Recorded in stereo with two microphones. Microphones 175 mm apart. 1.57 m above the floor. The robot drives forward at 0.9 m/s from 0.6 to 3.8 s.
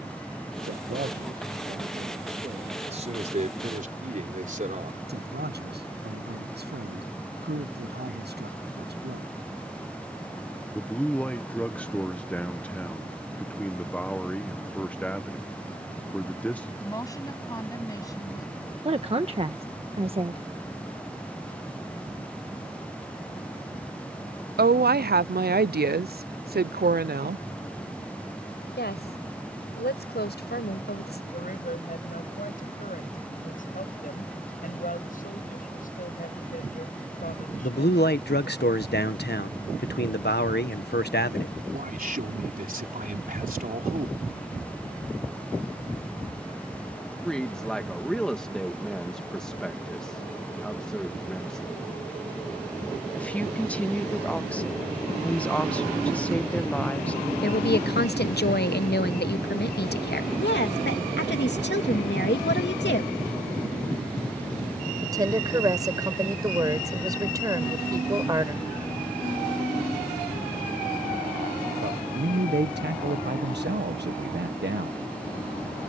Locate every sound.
0.6 s a man speaking: 75° right (ahead or behind); by 2.8 s 30° right (ahead or behind)
2.9 s a man speaking: 40° right (ahead or behind); by 5.0 s 45° right (ahead or behind)
5.1 s a man speaking: 70° right (ahead or behind)
10.7 s a man speaking: 10° left (ahead or behind)
16.8 s a woman speaking: 20° left (ahead or behind)
18.9 s a woman speaking: 35° right (ahead or behind)
24.6 s a woman speaking: 65° right (ahead or behind)
28.8 s a woman speaking: 70° left (ahead or behind)
31.3 s a woman speaking: 50° left (ahead or behind)
37.6 s a man speaking: 70° left (ahead or behind)
41.7 s a man speaking: 55° right (ahead or behind)
47.2 s a woman speaking: 5° left (ahead or behind)
53.1 s a woman speaking: 10° left (ahead or behind)
57.4 s a woman speaking: 70° left (ahead or behind)
60.4 s a woman speaking: 85° left
65.0 s a woman speaking: 20° right (ahead or behind)
71.8 s a man speaking: 75° right (ahead or behind)